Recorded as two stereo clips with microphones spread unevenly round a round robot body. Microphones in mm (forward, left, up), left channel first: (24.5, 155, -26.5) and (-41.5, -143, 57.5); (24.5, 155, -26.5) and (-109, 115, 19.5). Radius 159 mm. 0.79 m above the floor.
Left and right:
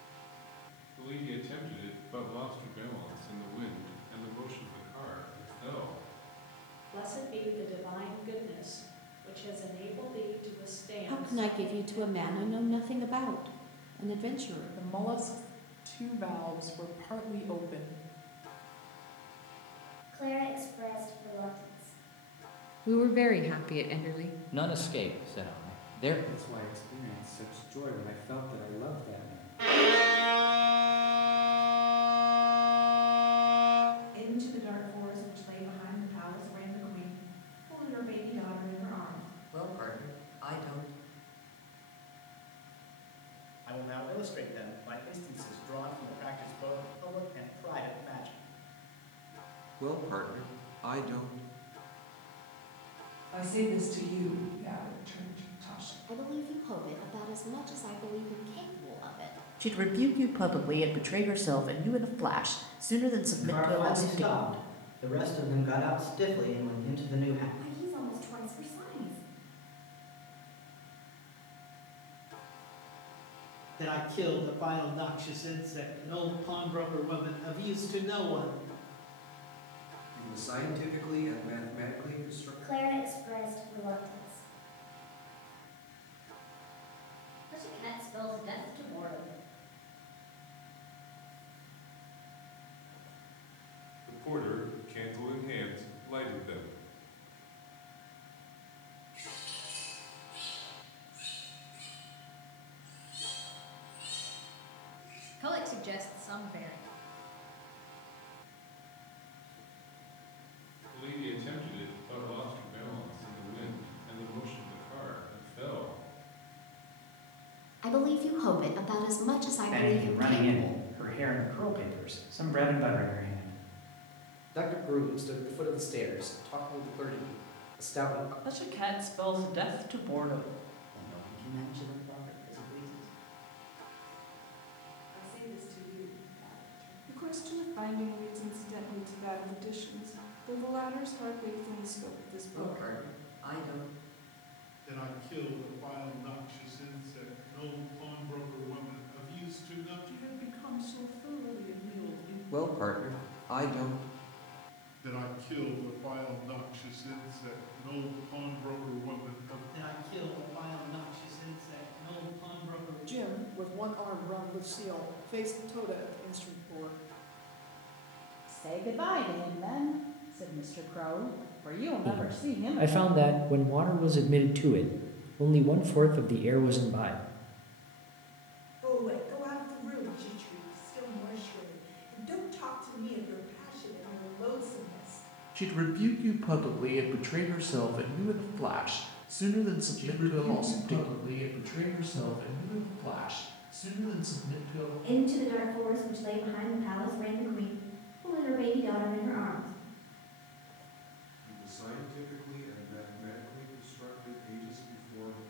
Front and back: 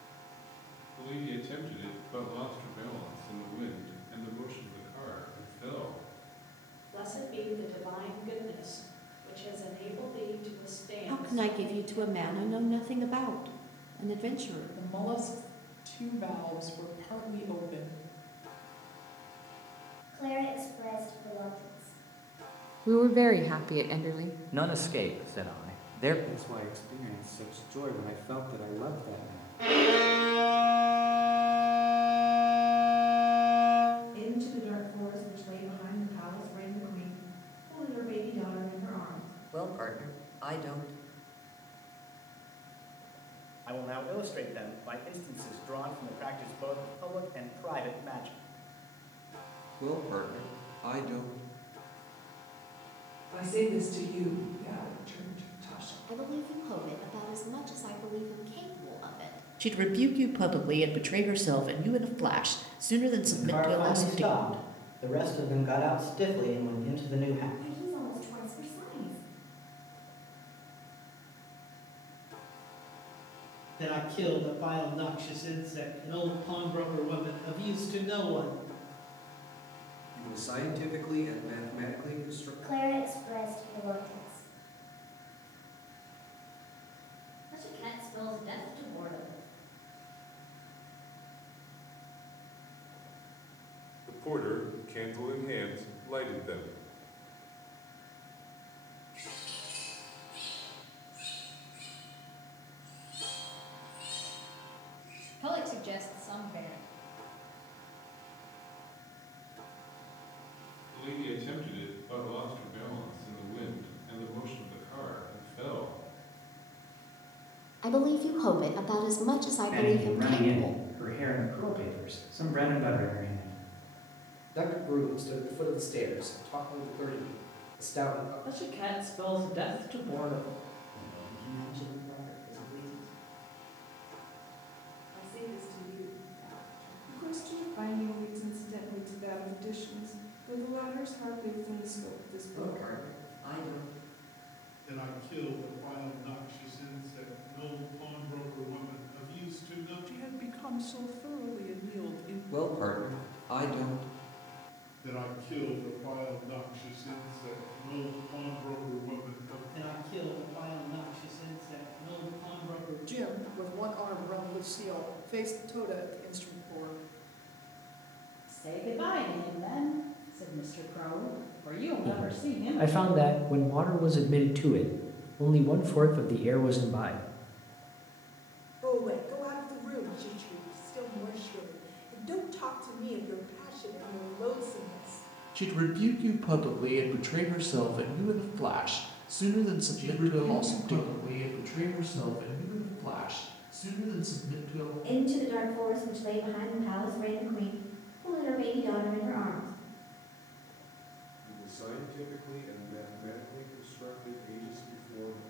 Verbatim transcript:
Well, he attempted it, but lost her balance in the wind and the motion of the car, and fell. Blessed be the divine goodness, which has enabled thee to withstand. How can I give you to a man I know nothing about, an adventurer? The mollusk's two valves were partly open. Clara expressed reluctance. We were very happy at Enderley. None escaped, said I. There. That's why I experienced such joy when I felt that I loved that man. Into the dark forest which lay behind the palace ran the queen, holding her baby daughter in her arms. Well, partner, I don't. I will now illustrate them by instances drawn from the practice both of public and private magic. Well, partner, I don't. I say this to you, Dad, turned to Tasha. I believe you poet about as much as I believe him capable of it. She'd rebuke you publicly and betray herself and you in a flash, sooner than submit to a lesson. Stopped. The rest of them got out stiffly and went into the new house. Why, he's almost twice her size. Then I killed a vile, noxious insect, an old pawnbroker woman of use to no one. You was scientifically and mathematically constructed. Clara expressed reluctance. Such a cat spells death to boredom. The porter, candle in hand, lighted them. Poet suggests some band. The lady attempted it, but lost her balance in the wind and the motion of the car, and fell. I believe you hope it about as much as I believe him capable. Her hair in the curl papers, some bread and butter in her hand. Doctor Gruen stood at the foot of the stairs, talking with the clergy. A stout... Such a cat spells death to boredom. He managed it with water as it pleases. I say this to you. The question of binding leads incidentally to that of editions, though the latter is hardly within the scope of this book. I don't. Then I killed a vile, noxious insect, an old pawnbroker woman of use to no... She had become so thoroughly annealed in... Well, partner, I don't. Then I killed a vile, noxious insect, an old pawnbroker woman of... Then I killed a vile, noxious insect, an old pawnbroker... Jim, with one arm around Lucille, faced Toda at the instrument board. Say goodbye to him, then, said Mister Crow, for you'll never see him again. I found that, when water was admitted to it, only one-fourth of the air was imbibed. Go away, go out of the room, Gertrude, still more surely, and don't talk to me of your passion and your loathsomeness. She'd rebuke you publicly and betray herself and you in a flash, sooner than submit to a lawsuit. Publicly and betray herself and you in a flash, sooner than submit to a lawsuit. Into the dark forest which lay behind the palace ran the queen, holding her baby daughter in her arms. He was scientifically and mathematically constructed ages before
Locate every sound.
1.0 s a man speaking: 30° left, 1.6 m; by 6.0 s 145° right, 3 m
6.9 s a woman speaking: 30° right, 2.5 m
11.1 s a woman speaking: 175° left, 0.7 m
14.8 s a woman speaking: straight ahead, 1.0 m
20.1 s a woman speaking: 40° right, 3 m
22.9 s a woman speaking: 120° left, 0.6 m
24.5 s a man speaking: 105° left, 0.7 m
26.2 s a man speaking: 140° left, 0.9 m
29.6 s a violin: 120° right, 1.5 m
34.1 s a woman speaking: 65° right, 2.5 m
39.5 s a woman speaking: 95° left, 1.7 m
43.7 s a man speaking: 110° left, 1.5 m
49.8 s a woman speaking: 160° right, 0.7 m
53.3 s a woman speaking: 80° right, 2.5 m
56.1 s a woman speaking: straight behind, 1.0 m
59.6 s a woman speaking: 165° left, 0.7 m
63.2 s a man speaking: 25° left, 2.5 m
67.6 s a woman speaking: 135° right, 3 m
73.8 s a man speaking: 20° right, 2 m
80.2 s a man speaking: 35° left, 1.9 m
82.6 s a woman speaking: 30° right, 3 m
87.5 s a woman speaking: 35° right, 2.5 m
94.1 s a man speaking: 85° left, 1.8 m
99.1 s a bird: 5° right, 1.6 m
105.4 s a woman speaking: 135° right, 0.9 m
110.9 s a man speaking: 30° right, 3 m
117.8 s a woman speaking: 60° left, 1.2 m
119.7 s a man speaking: 120° right, 1.7 m
124.5 s a man speaking: 5° right, 1.9 m
128.4 s a woman speaking: 70° right, 1.3 m
130.9 s a man speaking: 135° right, 2 m
135.1 s a woman speaking: 40° right, 3.5 m
137.1 s a woman speaking: 135° right, 1.6 m
142.5 s a woman speaking: 130° right, 3.5 m
144.9 s a man speaking: 5° right, 3 m
150.1 s a woman speaking: 95° left, 1.4 m
152.5 s a woman speaking: 10° left, 1.0 m
155.0 s a man speaking: 50° right, 1.4 m
159.7 s a man speaking: 60° right, 4 m
163.1 s a woman speaking: straight behind, 1.0 m
168.5 s a woman speaking: 10° right, 0.7 m
172.1 s a man speaking: 30° right, 0.6 m
178.8 s a woman speaking: 80° left, 2 m
185.6 s a woman speaking: 145° left, 0.8 m
190.0 s a woman speaking: 5° left, 3.5 m
195.0 s a woman speaking: 5° right, 3.5 m
201.4 s a man speaking: 75° right, 3.5 m